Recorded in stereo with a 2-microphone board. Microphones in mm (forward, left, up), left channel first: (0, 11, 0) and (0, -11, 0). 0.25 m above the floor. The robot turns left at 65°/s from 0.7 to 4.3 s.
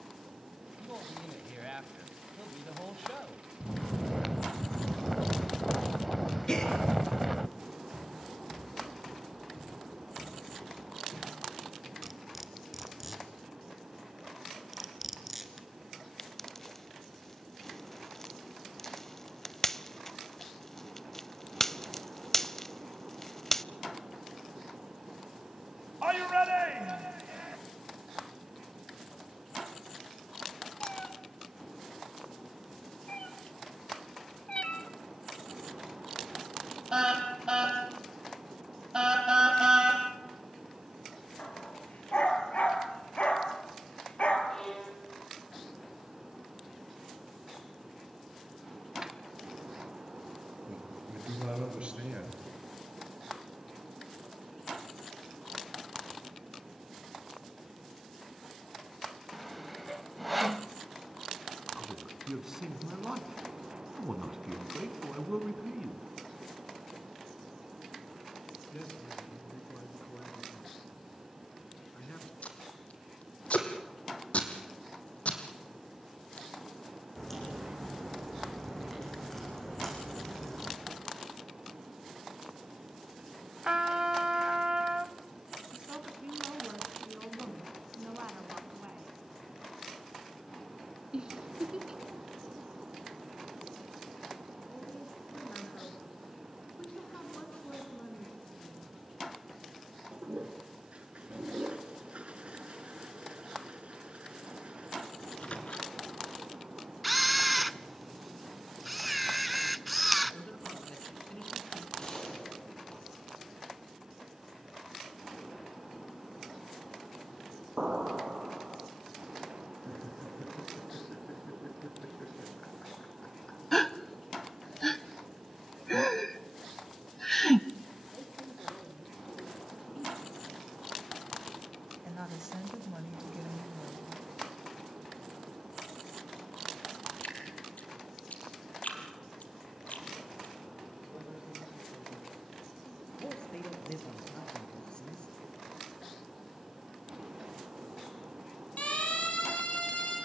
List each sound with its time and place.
0.8 s a man speaking: 15° right, 1.4 m; by 3.5 s 170° left, 1.4 m
3.6 s snoring: 15° left (ahead or behind), 0.5 m; by 7.5 s 5° right (ahead or behind), 0.5 m
6.5 s a gasp: 25° left (ahead or behind), 3.5 m
7.9 s running footsteps: 45° left (ahead or behind), 3.5 m; by 11.9 s 25° left (ahead or behind), 8.5 m
12.0 s cutlery clinking: 5° right (ahead or behind), 2.5 m
16.2 s a pop: 15° left (ahead or behind), 0.5 m
26.0 s a shout: 45° right (ahead or behind), 1.4 m
30.8 s a cat meowing: 45° left (ahead or behind), 1.2 m
36.9 s a car horn: 30° right (ahead or behind), 4 m
41.4 s a dog barking: 60° left (ahead or behind), 2.5 m
44.5 s a violin: 25° left (ahead or behind), 5.5 m
49.0 s a snare drum: 20° right (ahead or behind), 1.3 m
50.7 s a man speaking: 50° right (ahead or behind), 5 m
59.3 s sawing: 5° right (ahead or behind), 0.8 m
61.8 s a man speaking: 20° right (ahead or behind), 2.5 m
68.7 s a man speaking: 50° left (ahead or behind), 2.5 m
72.4 s tape being pulled: 65° left (ahead or behind), 3 m
77.2 s a crack: 15° left (ahead or behind), 8 m
83.6 s a trumpet: 35° right (ahead or behind), 0.8 m
85.7 s a woman speaking: 45° right (ahead or behind), 3 m
91.1 s a giggle: 35° right (ahead or behind), 1.4 m
94.7 s a woman speaking: 65° left (ahead or behind), 3.5 m
100.1 s a toilet flushing: 55° right (ahead or behind), 2 m
105.2 s a microwave: 60° left (ahead or behind), 2.5 m
107.0 s a camera shutter: centre (ahead or behind), 0.6 m
110.3 s a man speaking: 40° left (ahead or behind), 3.5 m
112.0 s a gunshot: 35° left (ahead or behind), 8 m
117.8 s an explosion: 45° right (ahead or behind), 4 m
119.8 s laughter: 40° left (ahead or behind), 3.5 m
123.7 s a gasp: 10° left (ahead or behind), 0.6 m
128.0 s a woman speaking: 20° right (ahead or behind), 8 m
132.0 s a woman speaking: 25° right (ahead or behind), 1.4 m
137.2 s dripping: 85° left, 3.5 m
141.0 s a man speaking: 35° right (ahead or behind), 7 m
142.8 s a man speaking: 40° left (ahead or behind), 3.5 m
148.8 s a siren: 80° left, 9.5 m; by 150.2 s 75° left (ahead or behind), 9.5 m